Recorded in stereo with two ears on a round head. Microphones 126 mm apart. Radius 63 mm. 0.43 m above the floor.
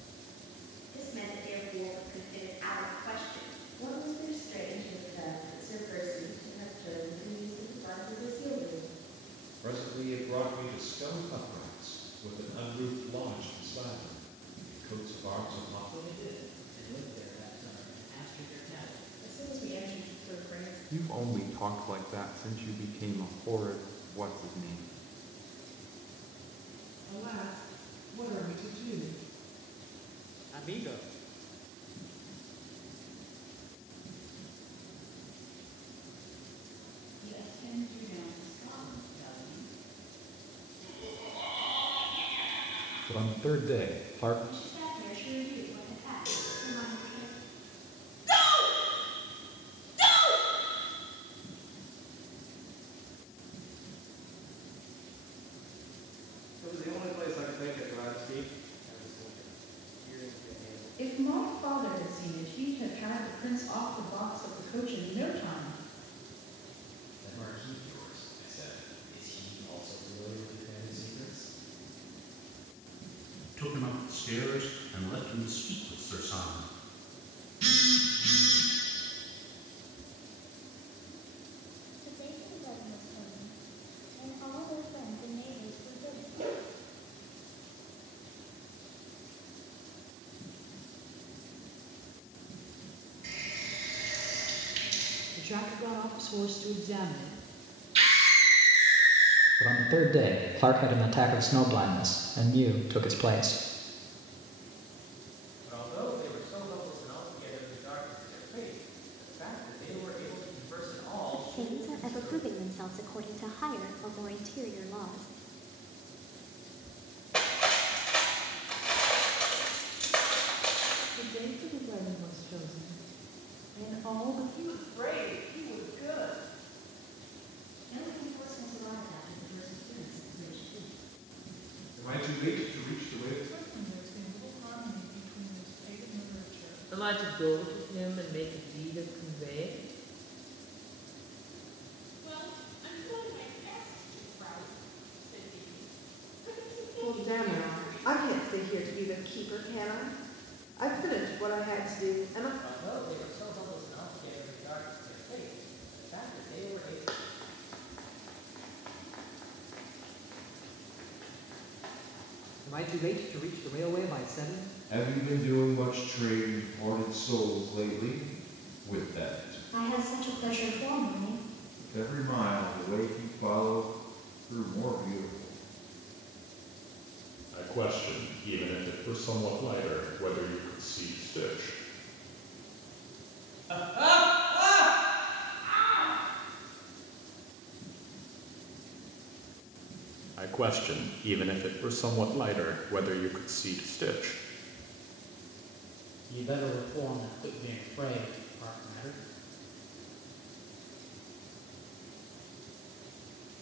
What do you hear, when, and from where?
0.9 s a woman speaking: 65° left (ahead or behind), 3.5 m
3.8 s a woman speaking: 65° left (ahead or behind), 3.5 m
9.6 s a man speaking: 60° right (ahead or behind), 1.3 m
15.9 s a man speaking: 15° right (ahead or behind), 4 m
19.2 s a woman speaking: 30° left (ahead or behind), 2 m
20.9 s a man speaking: 10° right (ahead or behind), 0.9 m
27.1 s a woman speaking: 50° right (ahead or behind), 4 m
30.5 s a man speaking: 10° left (ahead or behind), 0.8 m
37.2 s a woman speaking: 60° left (ahead or behind), 2 m
40.8 s laughter: 40° left (ahead or behind), 4.5 m
43.1 s a man speaking: 15° left (ahead or behind), 0.8 m
44.5 s a woman speaking: 45° right (ahead or behind), 4.5 m
46.2 s a chime: 55° left (ahead or behind), 0.7 m
48.3 s a shout: 25° left (ahead or behind), 2.5 m
50.0 s a shout: 40° left (ahead or behind), 1.8 m
56.6 s a man speaking: 5° left (ahead or behind), 3.5 m
61.0 s a woman speaking: 50° left (ahead or behind), 2.5 m
67.2 s a man speaking: 25° left (ahead or behind), 1.9 m
73.4 s a man speaking: 15° left (ahead or behind), 3.5 m
77.6 s a phone buzzing: 45° right (ahead or behind), 1.0 m
82.0 s a woman speaking: 30° left (ahead or behind), 1.7 m
86.3 s a whoosh: 55° right (ahead or behind), 3 m
93.2 s a running tap: 55° right (ahead or behind), 1.8 m
95.4 s a woman speaking: 35° right (ahead or behind), 0.9 m
98.0 s a scream: 45° right (ahead or behind), 1.3 m
99.6 s a man speaking: 25° right (ahead or behind), 0.8 m
105.7 s a man speaking: 25° left (ahead or behind), 2.5 m
111.3 s a woman speaking: 5° left (ahead or behind), 0.7 m
117.3 s cutlery clinking: 5° left (ahead or behind), 1.0 m
121.2 s a woman speaking: 20° right (ahead or behind), 1.1 m
124.5 s a woman speaking: 35° left (ahead or behind), 2.5 m
127.9 s a woman speaking: 55° left (ahead or behind), 3.5 m
132.0 s a man speaking: 75° left (ahead or behind), 4 m
133.4 s a woman speaking: 35° right (ahead or behind), 1.5 m
136.9 s a woman speaking: 5° left (ahead or behind), 1.0 m
142.2 s a woman speaking: 45° left (ahead or behind), 2 m
147.0 s a woman speaking: 30° left (ahead or behind), 1.0 m
152.6 s a man speaking: 40° left (ahead or behind), 2 m
157.1 s running footsteps: 25° left (ahead or behind), 1.2 m; by 162.5 s 5° left (ahead or behind), 4 m
162.7 s a man speaking: 20° left (ahead or behind), 0.7 m
164.9 s a man speaking: 60° left (ahead or behind), 2.5 m
169.7 s a woman speaking: 55° left (ahead or behind), 2 m
171.8 s a man speaking: 75° left (ahead or behind), 3 m
177.5 s a man speaking: 35° left (ahead or behind), 1.2 m
183.7 s a scream: 55° right (ahead or behind), 2.5 m
185.6 s a shout: 45° right (ahead or behind), 4.5 m
190.4 s a man speaking: 20° right (ahead or behind), 0.7 m
196.3 s a man speaking: 35° left (ahead or behind), 1.5 m